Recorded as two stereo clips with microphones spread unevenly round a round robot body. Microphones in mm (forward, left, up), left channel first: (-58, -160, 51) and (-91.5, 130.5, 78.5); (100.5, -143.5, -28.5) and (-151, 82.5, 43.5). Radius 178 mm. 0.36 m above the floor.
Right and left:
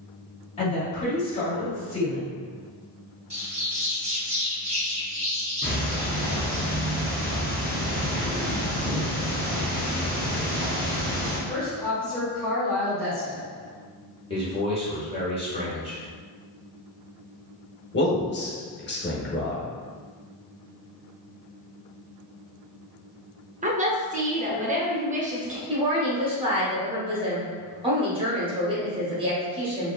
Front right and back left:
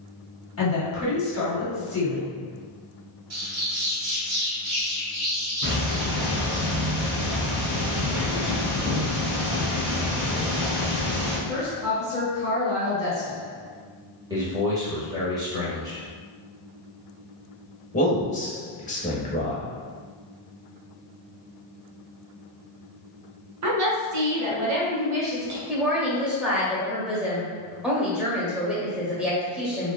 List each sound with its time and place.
0.6 s a woman speaking: 20° right, 2.0 m
3.3 s a bird: 160° left, 1.7 m
5.6 s ticking: 115° left, 1.5 m
11.5 s a woman speaking: 150° right, 1.4 m
14.3 s a man speaking: 135° right, 1.4 m
17.9 s a man speaking: 80° right, 1.2 m
23.6 s a woman speaking: 155° left, 1.1 m
25.7 s a woman speaking: 30° left, 1.2 m